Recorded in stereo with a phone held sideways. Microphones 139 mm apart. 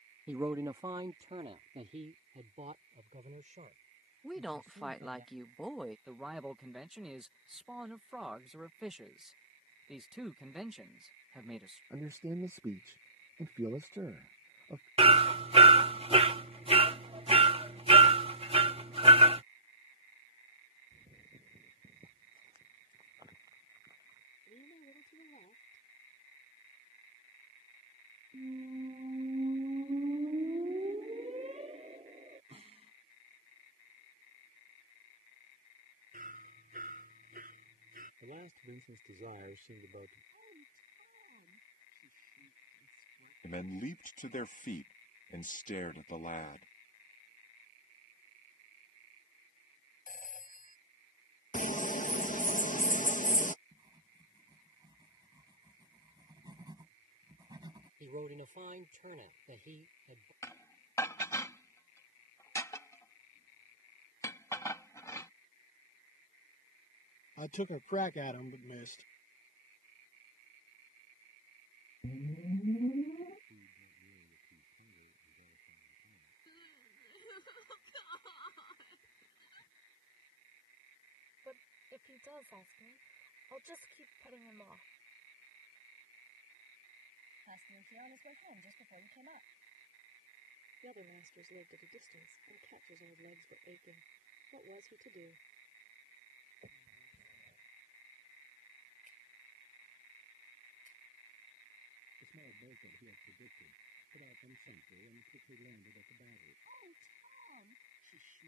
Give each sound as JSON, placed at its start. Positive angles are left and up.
{"t": 0.3, "sound": "a man speaking", "side_deg": -10}
{"t": 4.2, "sound": "a woman speaking", "side_deg": 0}
{"t": 6.1, "sound": "a man speaking", "side_deg": -5}
{"t": 11.9, "sound": "a man speaking", "side_deg": -20}
{"t": 15.0, "sound": "hammering", "side_deg": -45}
{"t": 20.9, "sound": "footsteps", "side_deg": -60}
{"t": 24.5, "sound": "a woman speaking", "side_deg": 65}
{"t": 28.3, "sound": "a squeak", "side_deg": -50}
{"t": 32.5, "sound": "a snare drum", "side_deg": -45}
{"t": 36.1, "sound": "hammering", "side_deg": -80}
{"t": 38.2, "sound": "a man speaking", "side_deg": -85}
{"t": 40.3, "sound": "a woman speaking", "side_deg": -85}
{"t": 43.4, "sound": "a man speaking", "side_deg": 70}
{"t": 50.1, "sound": "a phone ringing", "side_deg": 85}
{"t": 51.5, "sound": "a bird", "side_deg": 65}
{"t": 53.7, "sound": "writing", "side_deg": -30}
{"t": 58.0, "sound": "a man speaking", "side_deg": -75}
{"t": 60.4, "sound": "dishes clattering", "side_deg": 20}
{"t": 67.4, "sound": "a man speaking", "side_deg": 65}
{"t": 72.0, "sound": "a whoosh", "side_deg": 75}
{"t": 73.5, "sound": "a man speaking", "side_deg": -85}
{"t": 76.5, "sound": "crying", "side_deg": 35}
{"t": 81.5, "sound": "a woman speaking", "side_deg": -15}
{"t": 87.5, "sound": "a woman speaking", "side_deg": -70}
{"t": 90.8, "sound": "a woman speaking", "side_deg": -75}
{"t": 96.6, "sound": "a finger snap", "side_deg": -80}
{"t": 102.2, "sound": "a man speaking", "side_deg": -75}
{"t": 106.7, "sound": "a woman speaking", "side_deg": -65}